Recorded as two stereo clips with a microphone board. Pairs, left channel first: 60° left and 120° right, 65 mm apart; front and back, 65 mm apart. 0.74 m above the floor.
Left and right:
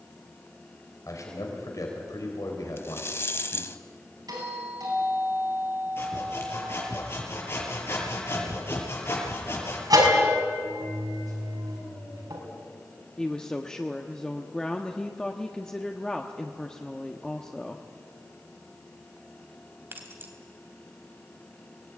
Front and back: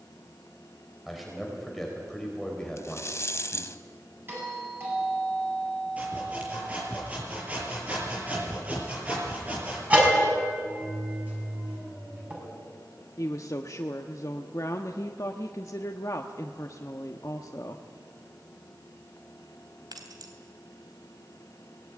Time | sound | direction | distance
1.1 | a man speaking | 95° left | 4.5 m
2.8 | a rattle | 25° left | 0.8 m
4.3 | a doorbell | 125° right | 10 m
6.0 | sawing | 115° left | 6 m
9.9 | a bell | 110° right | 5.5 m
13.2 | a woman speaking | 15° right | 1.0 m
19.9 | keys jangling | 175° right | 3 m